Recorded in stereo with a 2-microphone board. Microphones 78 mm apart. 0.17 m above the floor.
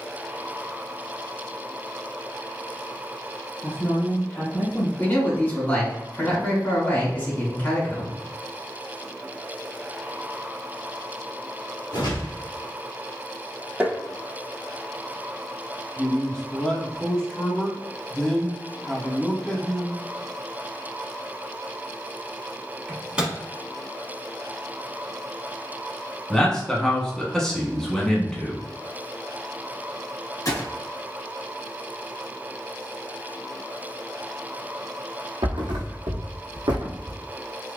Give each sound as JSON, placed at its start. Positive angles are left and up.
{"t": 3.6, "sound": "a woman speaking", "side_deg": 20, "distance_m": 1.2}
{"t": 5.0, "sound": "a man speaking", "side_deg": 20, "distance_m": 1.9}
{"t": 11.9, "sound": "a whoosh", "side_deg": 65, "distance_m": 1.9}
{"t": 13.8, "sound": "tapping", "side_deg": -5, "distance_m": 1.0}
{"t": 16.0, "sound": "a man speaking", "side_deg": 10, "distance_m": 1.0}
{"t": 22.9, "sound": "a microwave", "side_deg": -15, "distance_m": 0.9}
{"t": 26.3, "sound": "a man speaking", "side_deg": 5, "distance_m": 1.1}
{"t": 30.4, "sound": "a gunshot", "side_deg": 45, "distance_m": 1.6}
{"t": 35.4, "sound": "a thud", "side_deg": -75, "distance_m": 0.9}